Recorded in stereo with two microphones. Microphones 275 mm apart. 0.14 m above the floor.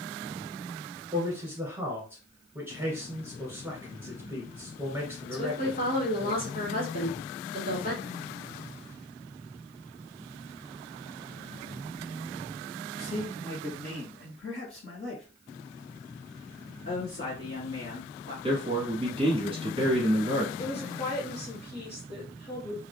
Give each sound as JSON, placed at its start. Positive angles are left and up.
{"t": 1.1, "sound": "a man speaking", "side_deg": -10, "distance_m": 1.3}
{"t": 5.3, "sound": "a woman speaking", "side_deg": 35, "distance_m": 1.6}
{"t": 12.9, "sound": "a man speaking", "side_deg": 50, "distance_m": 1.8}
{"t": 16.9, "sound": "a woman speaking", "side_deg": 35, "distance_m": 1.9}
{"t": 18.4, "sound": "a man speaking", "side_deg": -20, "distance_m": 1.1}
{"t": 20.6, "sound": "a woman speaking", "side_deg": 40, "distance_m": 1.8}